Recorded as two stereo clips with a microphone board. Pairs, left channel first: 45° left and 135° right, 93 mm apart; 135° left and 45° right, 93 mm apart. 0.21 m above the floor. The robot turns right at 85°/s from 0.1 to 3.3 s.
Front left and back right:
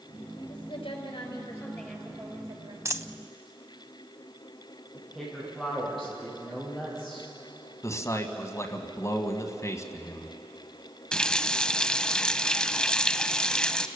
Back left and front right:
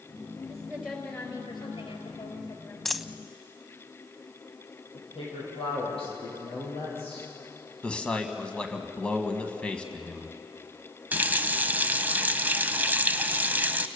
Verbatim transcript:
This is a judgment on me for something, I think I win the turn. Take her flowers, it is no less. The sight was like a blow in the face to him.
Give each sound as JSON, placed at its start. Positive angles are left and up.
{"t": 0.5, "sound": "a woman speaking", "azimuth_deg": 5, "distance_m": 5.0}
{"t": 2.9, "sound": "a dropped coin", "azimuth_deg": -140, "distance_m": 0.5}
{"t": 4.9, "sound": "a woman speaking", "azimuth_deg": 135, "distance_m": 8.0}
{"t": 7.8, "sound": "a man speaking", "azimuth_deg": 65, "distance_m": 1.6}
{"t": 11.1, "sound": "a running tap", "azimuth_deg": -20, "distance_m": 0.7}